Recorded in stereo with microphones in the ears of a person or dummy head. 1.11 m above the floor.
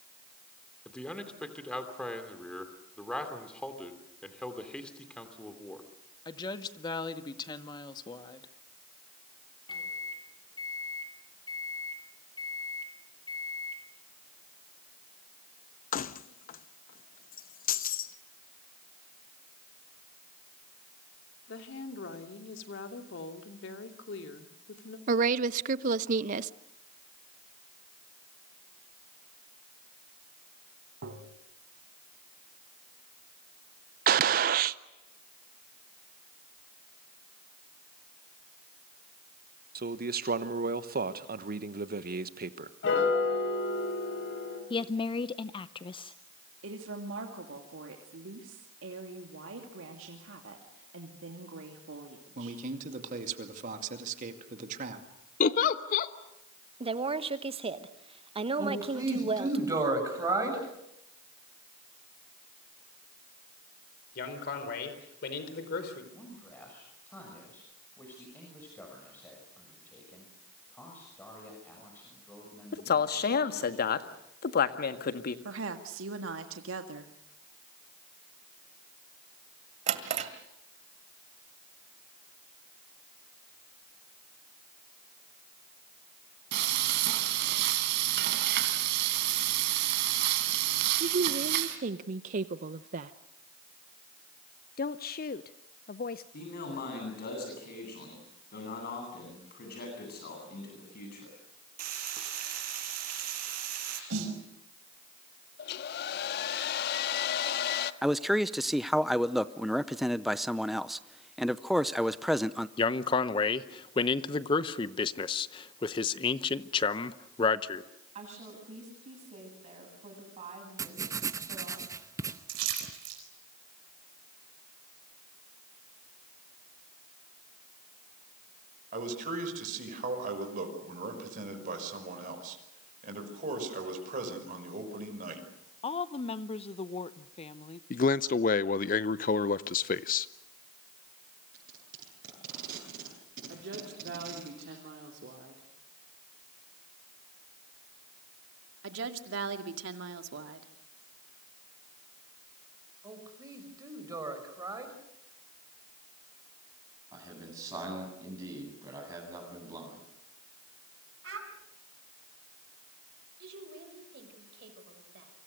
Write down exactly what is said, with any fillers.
At the unexpected outcry in the rear, the Ratlins halted and held a hasty council of war. I judged the valley to be ten miles wide. The handwriting is rather bold and very clear, with no arrayed with scrupulous neatness. So the Astronomer Royal thought on reading Leverrier's paper. He had married an actress. It is remarkable for its loose, airy, wide-branching habit and thin gray foliage. When we came to the place where the fox had escaped with the trap. The Warren shook his head. I know oh, my king too well. Do, Dora cried. Young Conway went into the grocery. One grass, turners, which the English governess had undertaken, cost Daria Allenson drove them. It's all a sham, said Dot. The black man couldn't be. Perhaps you and I together. Did you really think me capable of that? Don't shoot. A voice. Female mind does occasionally, though not often, project itself into the future. I was curious to see how I would look when represented by someone else, and of course I was present on... Young Conway went into the grocery business with his ancient chum, Roger. I shall at least be safe there for the five minutes. I was curious to see how I would look when represented by someone else, and of course I was present on the opening night. All the members of the Wharton family. He glanced away while the angry color left his face. I judged the valley to be ten miles wide. I judged the valley to be ten miles wide. Oh, please do, Dora cried. I have been silent indeed, but I have not been blind. Did you really think me capable of that?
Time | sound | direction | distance
0.8 | a man speaking | 5° left (ahead or behind) | 2.5 m
6.2 | a woman speaking | 25° left (ahead or behind) | 1.8 m
9.7 | a microwave | 30° left (ahead or behind) | 3 m
15.9 | keys jangling | 50° left (ahead or behind) | 0.7 m
21.5 | a woman speaking | 70° left (ahead or behind) | 2.5 m
25.1 | a woman speaking | 50° right (ahead or behind) | 0.8 m
31.0 | tapping | 65° right (ahead or behind) | 2.0 m
34.1 | a gunshot | 50° right (ahead or behind) | 0.6 m
39.8 | a man speaking | 45° right (ahead or behind) | 1.1 m
42.8 | a piano | 75° left (ahead or behind) | 6 m
44.7 | a woman speaking | 25° left (ahead or behind) | 0.6 m
46.6 | a woman speaking | 70° right (ahead or behind) | 2.5 m
52.4 | a man speaking | 45° right (ahead or behind) | 2 m
55.4 | a giggle | 45° left (ahead or behind) | 1.1 m
56.8 | a woman speaking | 30° right (ahead or behind) | 1.0 m
58.6 | a man speaking | 20° right (ahead or behind) | 8 m
64.2 | a man speaking | 60° left (ahead or behind) | 4.5 m
66.1 | a man speaking | 10° left (ahead or behind) | 7 m
72.7 | a man speaking | 60° left (ahead or behind) | 1.5 m
75.5 | a woman speaking | 80° right | 1.5 m
79.9 | a drawer | 45° right (ahead or behind) | 2 m
86.5 | frying | 65° right (ahead or behind) | 2.5 m
91.0 | a woman speaking | 45° right (ahead or behind) | 0.6 m
94.8 | a woman speaking | 45° left (ahead or behind) | 0.7 m
96.3 | a man speaking | 60° left (ahead or behind) | 9 m
101.8 | frying | 55° right (ahead or behind) | 5 m
104.1 | a snare drum | 85° right | 6 m
105.6 | a hair dryer | 65° left (ahead or behind) | 1.2 m
108.0 | a man speaking | centre (ahead or behind) | 0.6 m
112.8 | a man speaking | 30° left (ahead or behind) | 0.9 m
118.2 | a woman speaking | 40° right (ahead or behind) | 9 m
120.8 | writing | 20° right (ahead or behind) | 0.8 m
122.5 | a splash | 55° right (ahead or behind) | 4.5 m
128.9 | a man speaking | 50° right (ahead or behind) | 6 m
135.8 | a woman speaking | 35° left (ahead or behind) | 1.0 m
137.9 | a man speaking | 50° left (ahead or behind) | 0.7 m
141.5 | tape being pulled | 50° right (ahead or behind) | 9 m
143.5 | a woman speaking | 60° right (ahead or behind) | 3.5 m
148.8 | a woman speaking | 80° right | 2.0 m
153.0 | a man speaking | 20° right (ahead or behind) | 5 m
157.1 | a man speaking | 20° right (ahead or behind) | 9 m
161.2 | a child speaking | 85° right | 5.5 m
163.4 | a woman speaking | 60° right (ahead or behind) | 6 m